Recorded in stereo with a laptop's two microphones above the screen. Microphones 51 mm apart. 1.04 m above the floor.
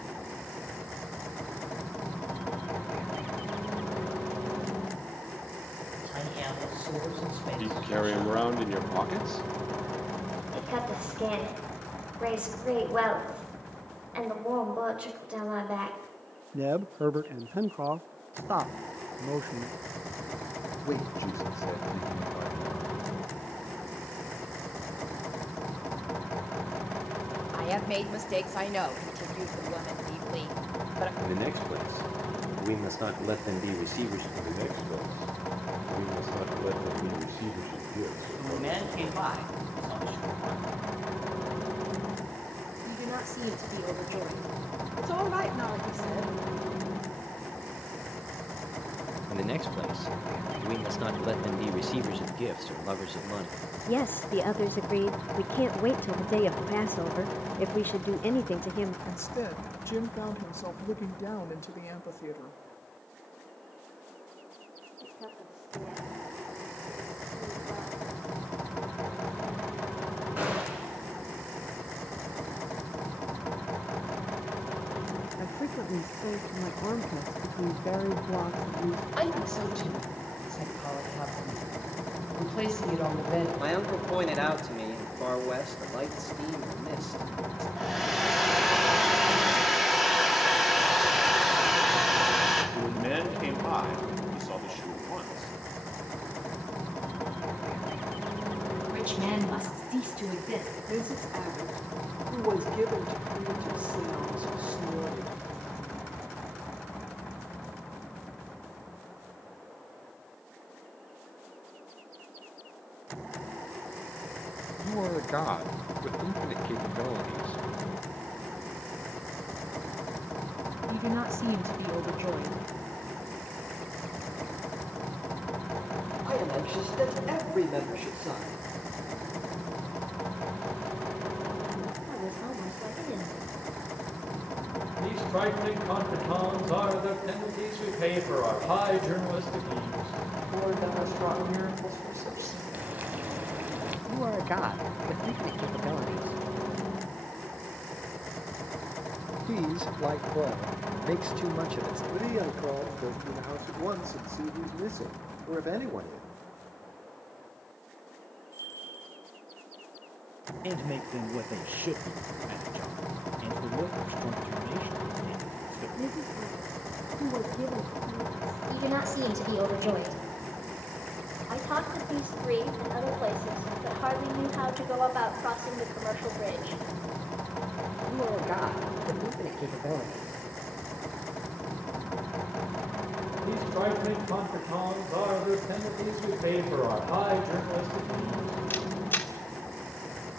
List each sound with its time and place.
6.0 s a man speaking: 30° right (ahead or behind), 7.5 m
7.6 s a man speaking: 10° left (ahead or behind), 2 m
10.5 s a woman speaking: 25° right (ahead or behind), 5.5 m
16.5 s a man speaking: 50° right (ahead or behind), 0.5 m
20.8 s a man speaking: 70° left (ahead or behind), 1.5 m
27.5 s a woman speaking: centre (ahead or behind), 2 m
31.2 s a man speaking: 60° right (ahead or behind), 2.5 m
34.4 s a man speaking: 65° right (ahead or behind), 3 m
38.4 s a man speaking: 35° right (ahead or behind), 6.5 m
42.9 s a woman speaking: 65° right (ahead or behind), 4 m
45.0 s a woman speaking: 10° right (ahead or behind), 3 m
49.3 s a man speaking: centre (ahead or behind), 0.8 m
53.9 s a woman speaking: 40° left (ahead or behind), 0.6 m
59.0 s a woman speaking: 60° left (ahead or behind), 1.1 m
65.0 s a woman speaking: 20° right (ahead or behind), 2.5 m
70.4 s a gunshot: 35° right (ahead or behind), 8.5 m
75.4 s a woman speaking: 55° left (ahead or behind), 0.6 m
79.2 s a woman speaking: 10° left (ahead or behind), 4 m
83.6 s a man speaking: centre (ahead or behind), 2.5 m
87.8 s a hair dryer: 5° right (ahead or behind), 3 m
92.7 s a man speaking: 5° right (ahead or behind), 4 m
98.9 s a woman speaking: 25° right (ahead or behind), 8.5 m
100.9 s a woman speaking: 25° right (ahead or behind), 4 m
114.8 s a man speaking: 30° left (ahead or behind), 1.0 m
120.9 s a woman speaking: 60° right (ahead or behind), 1.8 m
126.2 s a man speaking: 25° right (ahead or behind), 5 m
132.1 s a woman speaking: 30° right (ahead or behind), 4.5 m
135.0 s a man speaking: 15° right (ahead or behind), 4.5 m
140.5 s a woman speaking: 75° right (ahead or behind), 7 m
142.7 s frying: 35° right (ahead or behind), 1.0 m
144.1 s a man speaking: 35° right (ahead or behind), 0.8 m
149.5 s a man speaking: 20° right (ahead or behind), 0.6 m
152.1 s a man speaking: 60° right (ahead or behind), 2.5 m
158.5 s a bell: 60° right (ahead or behind), 4 m
160.6 s a man speaking: 35° right (ahead or behind), 1.0 m
166.0 s a woman speaking: 10° right (ahead or behind), 1.8 m
168.7 s a woman speaking: 80° right, 4.5 m
171.5 s a woman speaking: 30° right (ahead or behind), 5 m
178.1 s a man speaking: 30° right (ahead or behind), 3.5 m
183.4 s a man speaking: 80° right, 4.5 m
188.7 s a camera shutter: 40° left (ahead or behind), 1.4 m